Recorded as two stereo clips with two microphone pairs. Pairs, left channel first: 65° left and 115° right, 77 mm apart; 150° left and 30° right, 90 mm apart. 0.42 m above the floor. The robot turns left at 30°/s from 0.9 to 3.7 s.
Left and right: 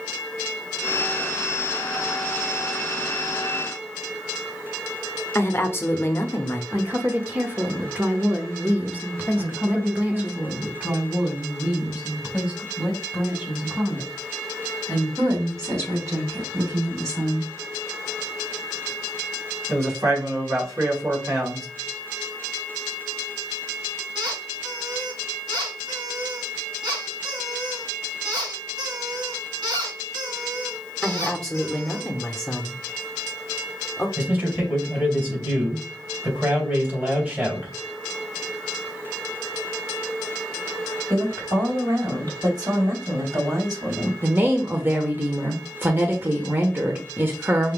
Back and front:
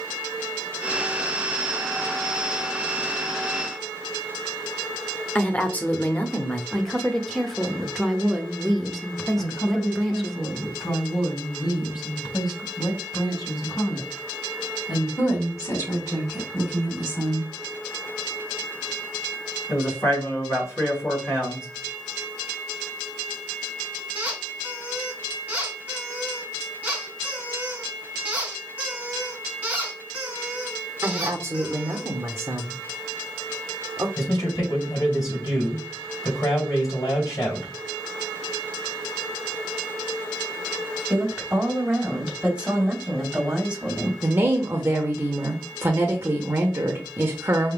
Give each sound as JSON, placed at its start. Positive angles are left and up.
{"t": 5.3, "sound": "a woman speaking", "azimuth_deg": 90, "distance_m": 0.8}
{"t": 6.7, "sound": "a woman speaking", "azimuth_deg": -125, "distance_m": 0.8}
{"t": 9.3, "sound": "a woman speaking", "azimuth_deg": 175, "distance_m": 2.5}
{"t": 15.2, "sound": "a woman speaking", "azimuth_deg": -155, "distance_m": 3.0}
{"t": 19.7, "sound": "a man speaking", "azimuth_deg": -155, "distance_m": 3.5}
{"t": 24.1, "sound": "a squeak", "azimuth_deg": -105, "distance_m": 2.0}
{"t": 31.0, "sound": "a woman speaking", "azimuth_deg": -10, "distance_m": 0.9}
{"t": 34.2, "sound": "a man speaking", "azimuth_deg": -175, "distance_m": 3.0}
{"t": 41.1, "sound": "a woman speaking", "azimuth_deg": -110, "distance_m": 2.5}
{"t": 44.2, "sound": "a woman speaking", "azimuth_deg": -75, "distance_m": 0.9}